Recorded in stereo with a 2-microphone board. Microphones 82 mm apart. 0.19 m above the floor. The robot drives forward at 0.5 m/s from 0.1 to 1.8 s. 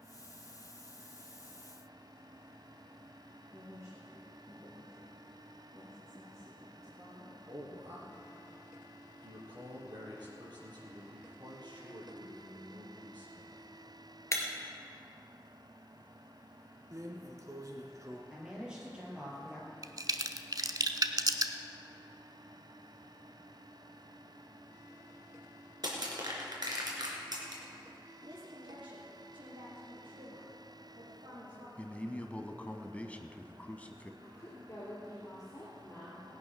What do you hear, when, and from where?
3.5 s a woman speaking: 40° right (ahead or behind), 2.5 m
7.5 s a man speaking: 65° right (ahead or behind), 4.5 m
14.3 s breaking glass: 35° left (ahead or behind), 2 m
16.9 s a drawer: 45° right (ahead or behind), 1.3 m
18.3 s a man speaking: 10° right (ahead or behind), 5 m
19.8 s a crack: 50° right (ahead or behind), 0.8 m
25.8 s crushing: 55° right (ahead or behind), 3 m
28.2 s a woman speaking: 75° right (ahead or behind), 4.5 m
31.8 s a man speaking: 15° left (ahead or behind), 1.1 m
34.2 s a woman speaking: 35° left (ahead or behind), 3.5 m